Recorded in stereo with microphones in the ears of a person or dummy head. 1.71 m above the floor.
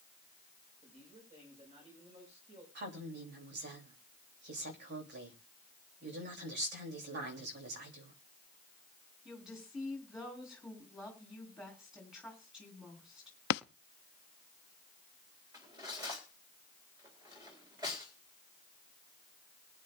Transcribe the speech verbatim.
Pardon me, mademoiselle, he said coldly. You do not understand these lines as well as I do. You've deceived those who love you best and trust you most.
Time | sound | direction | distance
0.8 | a man speaking | 40° right (ahead or behind) | 6.5 m
2.8 | a woman speaking | 65° right (ahead or behind) | 3 m
9.2 | a woman speaking | 5° right (ahead or behind) | 4 m
13.5 | a splash | 60° left (ahead or behind) | 0.5 m
15.5 | cutlery clinking | 25° right (ahead or behind) | 4 m